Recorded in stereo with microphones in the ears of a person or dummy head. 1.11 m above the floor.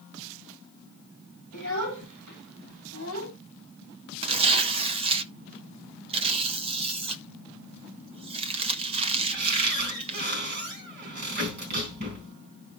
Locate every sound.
1.5 s a child speaking: 85° right, 8.5 m
4.2 s tearing paper: 20° right (ahead or behind), 0.6 m
9.3 s a cupboard door: 60° right (ahead or behind), 3.5 m